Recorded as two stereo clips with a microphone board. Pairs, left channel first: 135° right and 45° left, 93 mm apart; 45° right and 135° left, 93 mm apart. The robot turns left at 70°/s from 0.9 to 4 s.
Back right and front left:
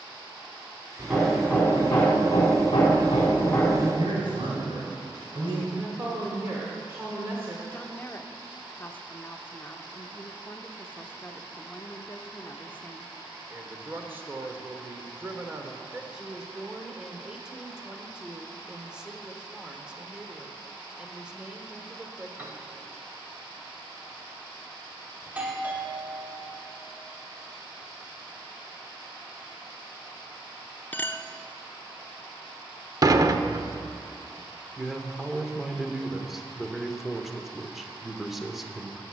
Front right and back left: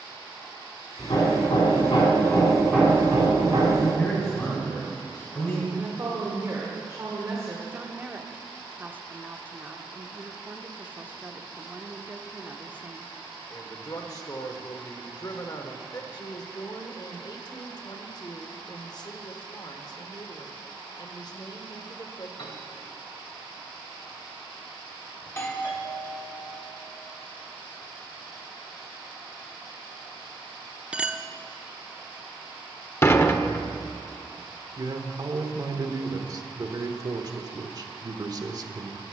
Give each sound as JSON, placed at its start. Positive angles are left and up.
{"t": 1.0, "sound": "hammering", "azimuth_deg": -25, "distance_m": 4.5}
{"t": 3.8, "sound": "a man speaking", "azimuth_deg": 35, "distance_m": 4.5}
{"t": 5.7, "sound": "a woman speaking", "azimuth_deg": 95, "distance_m": 1.6}
{"t": 7.7, "sound": "a woman speaking", "azimuth_deg": -175, "distance_m": 0.7}
{"t": 13.5, "sound": "a man speaking", "azimuth_deg": -15, "distance_m": 1.2}
{"t": 16.1, "sound": "a woman speaking", "azimuth_deg": -35, "distance_m": 1.0}
{"t": 22.4, "sound": "a piano", "azimuth_deg": -25, "distance_m": 1.5}
{"t": 25.2, "sound": "a doorbell", "azimuth_deg": -10, "distance_m": 1.2}
{"t": 30.9, "sound": "a clink", "azimuth_deg": -165, "distance_m": 0.6}
{"t": 33.0, "sound": "dishes clattering", "azimuth_deg": 10, "distance_m": 0.6}
{"t": 34.8, "sound": "a man speaking", "azimuth_deg": 130, "distance_m": 1.0}